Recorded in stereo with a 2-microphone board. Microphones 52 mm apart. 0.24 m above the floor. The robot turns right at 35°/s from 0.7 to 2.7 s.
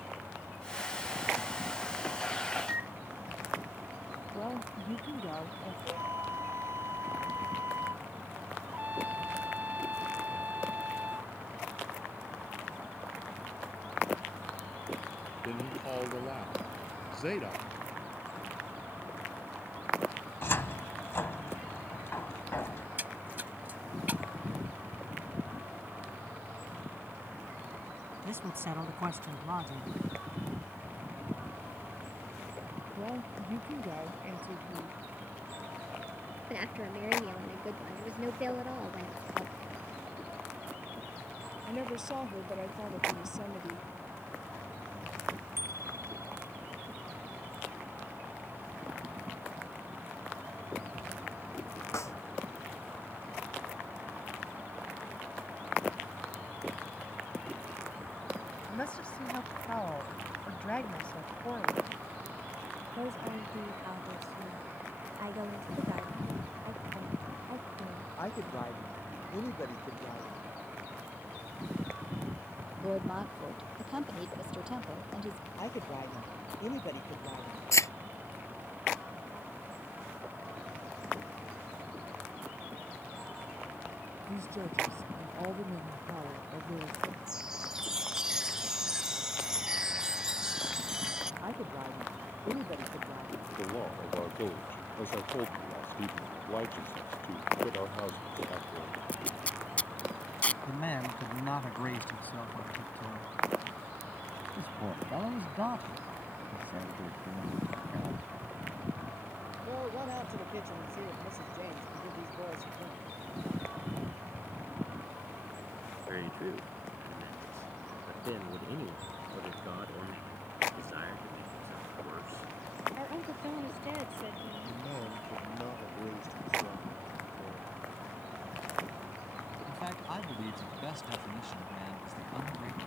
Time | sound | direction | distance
2.6 | a microwave | 35° right (ahead or behind) | ?
4.3 | a woman speaking | 30° left (ahead or behind) | ?
5.8 | a flute | 60° right (ahead or behind) | ?
8.7 | a trumpet | 35° right (ahead or behind) | ?
15.4 | a man speaking | 10° left (ahead or behind) | ?
20.4 | a cupboard door | 50° left (ahead or behind) | ?
23.0 | a splash | 35° right (ahead or behind) | ?
28.2 | a man speaking | 50° right (ahead or behind) | ?
33.0 | a woman speaking | 35° right (ahead or behind) | ?
36.5 | a woman speaking | 25° right (ahead or behind) | ?
41.7 | a woman speaking | 10° right (ahead or behind) | ?
45.6 | a bicycle bell | 60° right (ahead or behind) | ?
51.9 | a snare drum | 70° left (ahead or behind) | ?
58.7 | a woman speaking | 25° left (ahead or behind) | ?
63.0 | a woman speaking | 75° right (ahead or behind) | ?
68.2 | a man speaking | 50° left (ahead or behind) | ?
72.8 | a woman speaking | 15° right (ahead or behind) | ?
75.6 | a man speaking | 80° left | ?
77.7 | a thud | 75° left (ahead or behind) | ?
84.3 | a woman speaking | 60° right (ahead or behind) | ?
87.3 | a chime | 15° right (ahead or behind) | ?
91.4 | a man speaking | 70° right (ahead or behind) | ?
93.6 | a man speaking | 45° left (ahead or behind) | ?
99.1 | tape being pulled | 30° left (ahead or behind) | ?
100.7 | a man speaking | 35° left (ahead or behind) | ?
104.6 | a man speaking | 40° right (ahead or behind) | ?
109.7 | a man speaking | 50° right (ahead or behind) | ?
116.1 | a man speaking | 60° right (ahead or behind) | ?
123.0 | a woman speaking | 50° right (ahead or behind) | ?
124.7 | a man speaking | 65° left (ahead or behind) | ?
129.7 | a man speaking | 5° left (ahead or behind) | ?